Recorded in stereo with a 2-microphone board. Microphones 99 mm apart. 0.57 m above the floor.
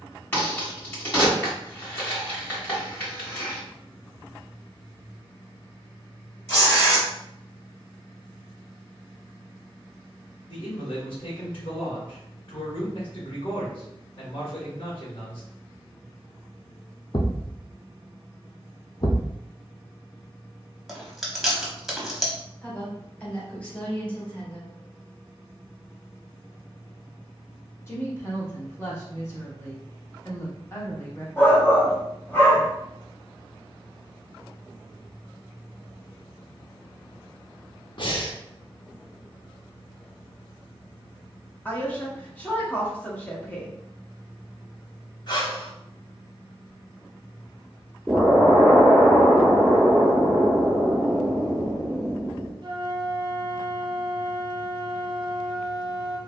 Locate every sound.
0.3 s a crack: 20° left (ahead or behind), 1.6 m
6.5 s tearing paper: 25° left (ahead or behind), 1.7 m
10.5 s a man speaking: 60° left (ahead or behind), 1.5 m
17.1 s a thud: 40° left (ahead or behind), 0.7 m
20.9 s chewing: 5° right (ahead or behind), 0.8 m
22.6 s a woman speaking: 15° left (ahead or behind), 1.1 m
27.9 s a woman speaking: 25° left (ahead or behind), 1.0 m
31.4 s a shout: 20° left (ahead or behind), 0.6 m
38.0 s breathing: 55° left (ahead or behind), 0.5 m
41.6 s a woman speaking: 15° left (ahead or behind), 0.7 m
45.3 s breathing: 50° left (ahead or behind), 0.8 m
48.1 s an explosion: 15° right (ahead or behind), 0.9 m
52.6 s a flute: 55° right (ahead or behind), 0.6 m